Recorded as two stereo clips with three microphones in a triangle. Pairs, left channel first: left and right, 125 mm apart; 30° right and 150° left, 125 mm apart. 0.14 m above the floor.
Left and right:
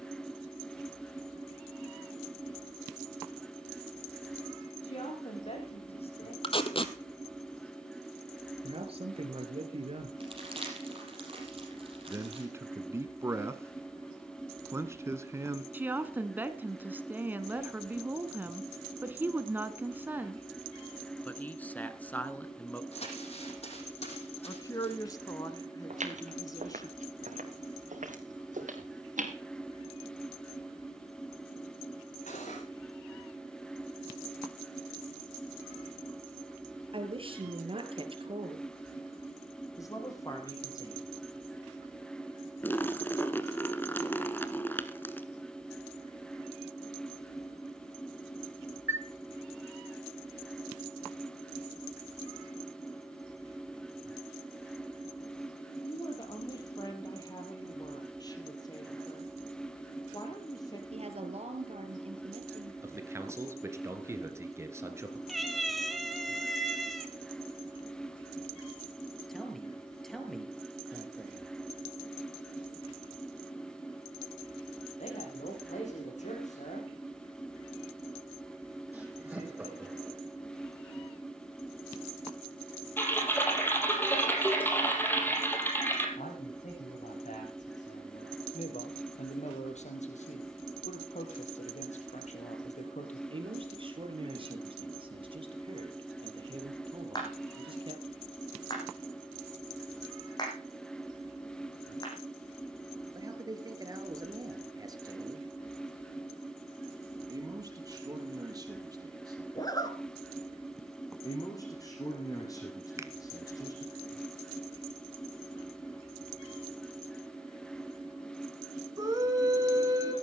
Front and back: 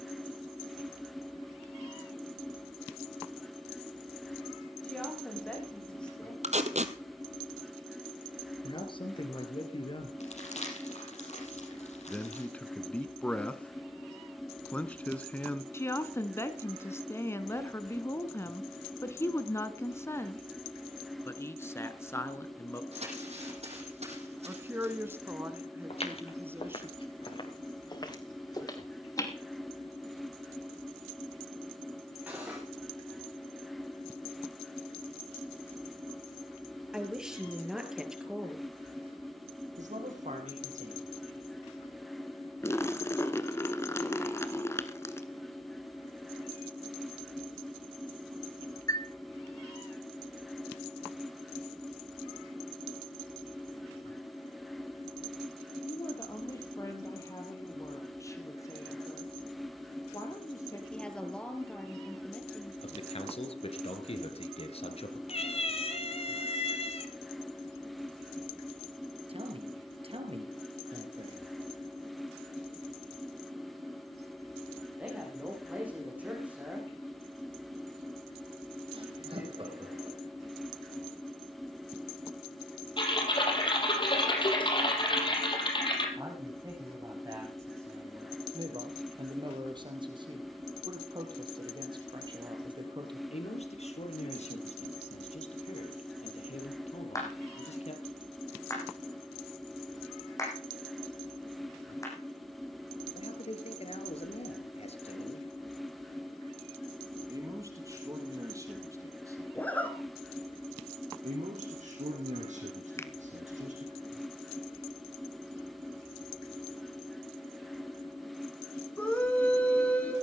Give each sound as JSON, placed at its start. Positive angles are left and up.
{"t": 4.8, "sound": "a woman speaking", "azimuth_deg": 50, "distance_m": 6.0}
{"t": 6.4, "sound": "tape being pulled", "azimuth_deg": 130, "distance_m": 1.2}
{"t": 8.6, "sound": "a man speaking", "azimuth_deg": -70, "distance_m": 2.5}
{"t": 10.2, "sound": "crumpling", "azimuth_deg": -50, "distance_m": 4.5}
{"t": 12.1, "sound": "a man speaking", "azimuth_deg": -90, "distance_m": 1.1}
{"t": 15.7, "sound": "a woman speaking", "azimuth_deg": -45, "distance_m": 1.1}
{"t": 21.2, "sound": "a man speaking", "azimuth_deg": 20, "distance_m": 1.2}
{"t": 22.9, "sound": "crumpling", "azimuth_deg": 120, "distance_m": 6.0}
{"t": 24.4, "sound": "a woman speaking", "azimuth_deg": 100, "distance_m": 1.3}
{"t": 25.9, "sound": "footsteps", "azimuth_deg": -65, "distance_m": 3.0}
{"t": 32.3, "sound": "cutlery clinking", "azimuth_deg": 75, "distance_m": 8.5}
{"t": 36.9, "sound": "a woman speaking", "azimuth_deg": -125, "distance_m": 2.5}
{"t": 39.8, "sound": "a man speaking", "azimuth_deg": 155, "distance_m": 5.0}
{"t": 42.6, "sound": "a splash", "azimuth_deg": 25, "distance_m": 1.1}
{"t": 48.9, "sound": "a chime", "azimuth_deg": -50, "distance_m": 1.0}
{"t": 55.8, "sound": "a woman speaking", "azimuth_deg": 35, "distance_m": 3.5}
{"t": 60.9, "sound": "a woman speaking", "azimuth_deg": -110, "distance_m": 2.5}
{"t": 62.8, "sound": "a man speaking", "azimuth_deg": -25, "distance_m": 2.5}
{"t": 65.3, "sound": "a cat meowing", "azimuth_deg": 0, "distance_m": 1.5}
{"t": 69.3, "sound": "a man speaking", "azimuth_deg": 175, "distance_m": 3.0}
{"t": 75.0, "sound": "a man speaking", "azimuth_deg": 70, "distance_m": 7.0}
{"t": 78.9, "sound": "laughter", "azimuth_deg": -165, "distance_m": 6.0}
{"t": 83.0, "sound": "typing on a keyboard", "azimuth_deg": 15, "distance_m": 3.0}
{"t": 86.2, "sound": "a man speaking", "azimuth_deg": 85, "distance_m": 9.5}
{"t": 88.5, "sound": "a man speaking", "azimuth_deg": 100, "distance_m": 3.5}
{"t": 93.3, "sound": "a man speaking", "azimuth_deg": -50, "distance_m": 3.5}
{"t": 97.2, "sound": "a clap", "azimuth_deg": 35, "distance_m": 7.0}
{"t": 103.2, "sound": "a man speaking", "azimuth_deg": -35, "distance_m": 2.5}
{"t": 107.3, "sound": "a man speaking", "azimuth_deg": -150, "distance_m": 4.5}
{"t": 109.5, "sound": "a zipper", "azimuth_deg": 45, "distance_m": 1.7}
{"t": 111.2, "sound": "a man speaking", "azimuth_deg": 150, "distance_m": 4.5}
{"t": 113.0, "sound": "a finger snap", "azimuth_deg": -65, "distance_m": 0.9}
{"t": 119.0, "sound": "a scream", "azimuth_deg": -95, "distance_m": 1.8}